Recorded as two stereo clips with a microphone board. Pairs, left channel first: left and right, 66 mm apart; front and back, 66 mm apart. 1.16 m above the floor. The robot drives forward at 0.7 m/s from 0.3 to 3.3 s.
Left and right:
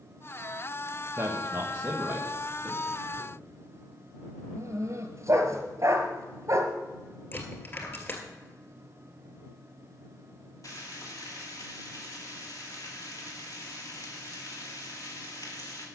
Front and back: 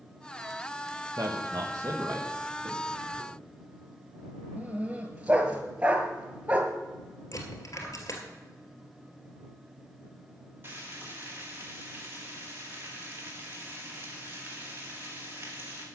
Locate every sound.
1.2 s a man speaking: 140° right, 1.0 m; by 3.4 s 165° right, 2.5 m
4.6 s a dog barking: 120° right, 1.6 m
7.3 s a dropped coin: 35° left, 2 m
10.6 s frying: 125° left, 2.5 m